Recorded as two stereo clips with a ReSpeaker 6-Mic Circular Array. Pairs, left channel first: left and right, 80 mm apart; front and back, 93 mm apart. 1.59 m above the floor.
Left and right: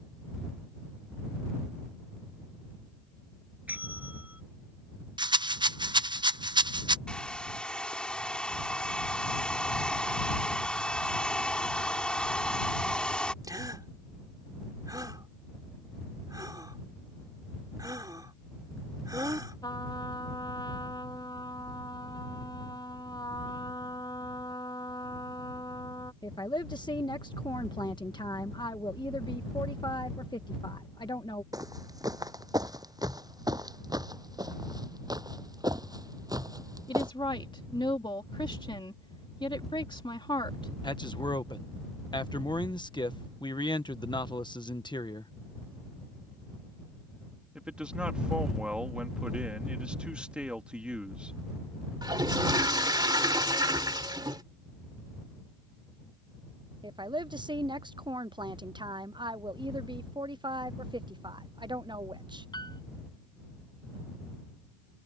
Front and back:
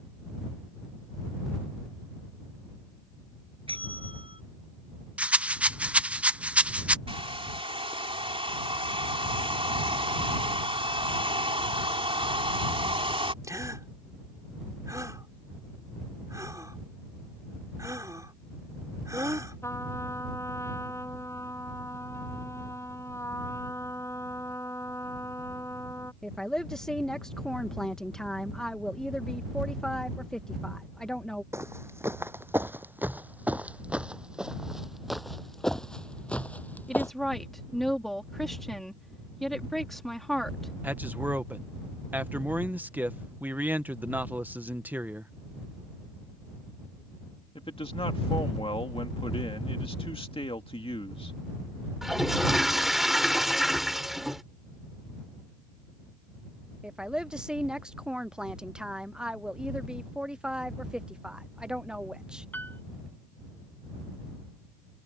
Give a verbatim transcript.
If I live to see next corn planting time, I will either be forty-five or fifty-five. I don't know. It is right, noble, Christian, yet it breaks my heart. Hatches were open. After mooring the skiff, we re-entered the Nautilus's interior. If it does not foam well when put in, it is too stale to use. If I live to see next corn planting time, I will either be forty-five or fifty-five. I don't know which.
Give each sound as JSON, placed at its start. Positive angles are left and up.
{"t": 3.7, "sound": "a bell", "azimuth_deg": -160}
{"t": 5.2, "sound": "a rattle", "azimuth_deg": -105}
{"t": 7.1, "sound": "a hair dryer", "azimuth_deg": 170}
{"t": 13.4, "sound": "a gasp", "azimuth_deg": -130}
{"t": 19.6, "sound": "a trumpet", "azimuth_deg": 60}
{"t": 26.2, "sound": "a woman speaking", "azimuth_deg": 80}
{"t": 31.5, "sound": "footsteps", "azimuth_deg": -125}
{"t": 36.9, "sound": "a woman speaking", "azimuth_deg": 85}
{"t": 40.8, "sound": "a man speaking", "azimuth_deg": 110}
{"t": 47.5, "sound": "a man speaking", "azimuth_deg": -15}
{"t": 52.0, "sound": "a toilet flushing", "azimuth_deg": -95}
{"t": 56.8, "sound": "a woman speaking", "azimuth_deg": -100}
{"t": 62.5, "sound": "a piano", "azimuth_deg": 65}